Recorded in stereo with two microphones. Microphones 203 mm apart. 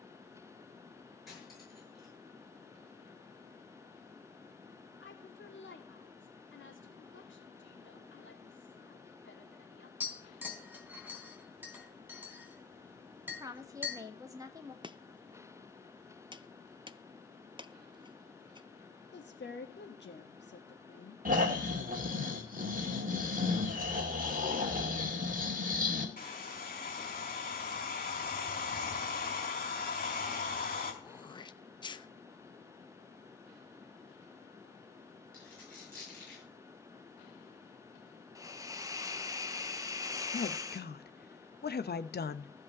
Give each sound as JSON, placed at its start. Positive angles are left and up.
{"t": 1.3, "sound": "cutlery clinking", "side_deg": 0, "distance_m": 8.5}
{"t": 5.0, "sound": "a woman speaking", "side_deg": 75, "distance_m": 3.0}
{"t": 10.0, "sound": "tapping", "side_deg": -10, "distance_m": 3.0}
{"t": 13.3, "sound": "a woman speaking", "side_deg": -15, "distance_m": 1.5}
{"t": 14.8, "sound": "chopping", "side_deg": -25, "distance_m": 0.5}
{"t": 19.1, "sound": "a woman speaking", "side_deg": 65, "distance_m": 1.7}
{"t": 21.2, "sound": "snoring", "side_deg": -45, "distance_m": 2.0}
{"t": 26.2, "sound": "a hair dryer", "side_deg": 45, "distance_m": 3.0}
{"t": 31.0, "sound": "throat clearing", "side_deg": 25, "distance_m": 0.6}
{"t": 35.3, "sound": "a dropped coin", "side_deg": 5, "distance_m": 10.0}
{"t": 38.4, "sound": "a hiss", "side_deg": -15, "distance_m": 0.9}
{"t": 40.3, "sound": "a woman speaking", "side_deg": 55, "distance_m": 1.0}